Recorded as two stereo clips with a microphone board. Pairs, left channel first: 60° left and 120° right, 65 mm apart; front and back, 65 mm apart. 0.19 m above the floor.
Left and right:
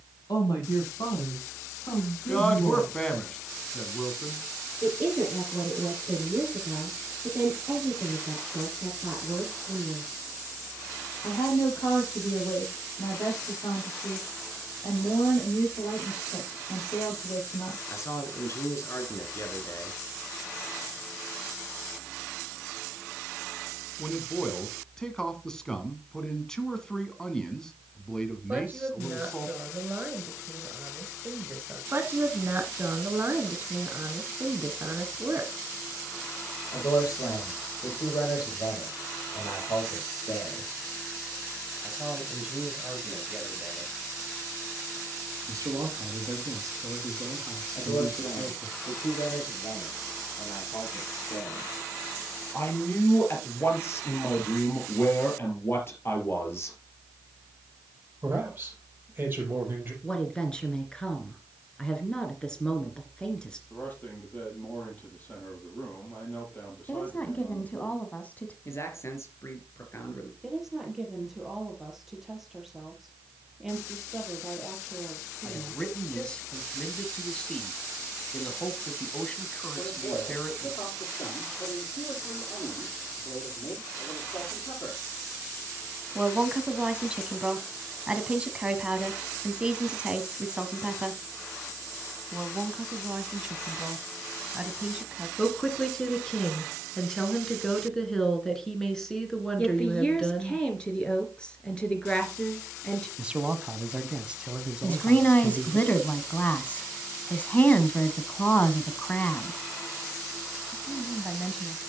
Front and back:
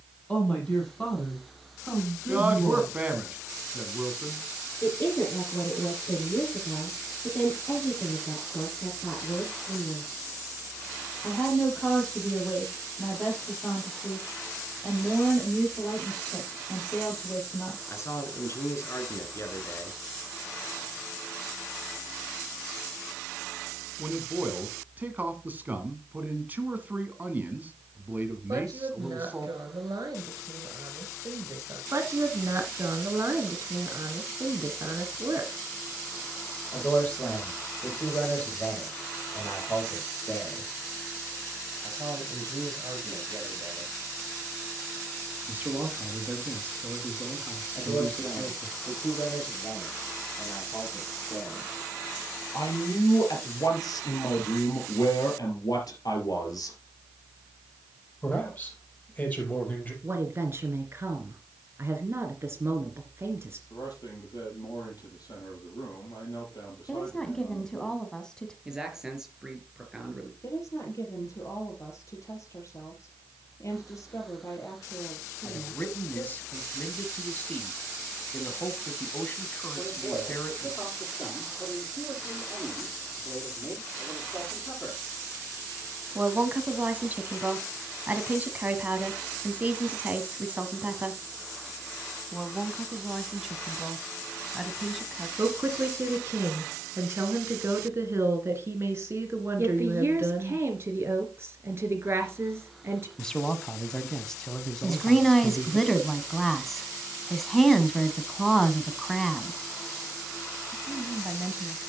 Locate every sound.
0.3 s a man speaking: 75° left, 7 m
2.3 s a man speaking: 130° left, 2.0 m
4.8 s a woman speaking: 55° right, 3.5 m
11.2 s a woman speaking: 75° left, 5 m
17.9 s a man speaking: 30° left, 2 m
24.0 s a man speaking: 135° left, 1.8 m
28.5 s a woman speaking: straight behind, 2.5 m
31.9 s a woman speaking: 160° right, 1.5 m
36.7 s a man speaking: 70° left, 6.5 m
41.8 s a man speaking: 160° left, 4 m
45.5 s a man speaking: 125° right, 2 m
47.8 s a man speaking: 70° left, 5.5 m
52.5 s a man speaking: 10° left, 3.5 m
58.2 s a man speaking: 65° right, 4.5 m
60.0 s a woman speaking: 135° left, 2.5 m
63.7 s a man speaking: 5° right, 6 m
66.9 s a woman speaking: 60° left, 1.1 m
68.7 s a man speaking: 100° left, 3 m
70.4 s a woman speaking: 35° right, 4 m
75.4 s a man speaking: 5° left, 1.4 m
79.8 s a man speaking: 80° left, 7 m
86.2 s a woman speaking: 175° right, 1.5 m
92.3 s a woman speaking: 110° right, 1.1 m
95.4 s a woman speaking: 140° left, 2.5 m
99.6 s a woman speaking: 135° left, 2.5 m
103.2 s a man speaking: 70° right, 1.0 m
104.8 s a woman speaking: 85° left, 1.1 m
110.7 s a woman speaking: 150° left, 1.4 m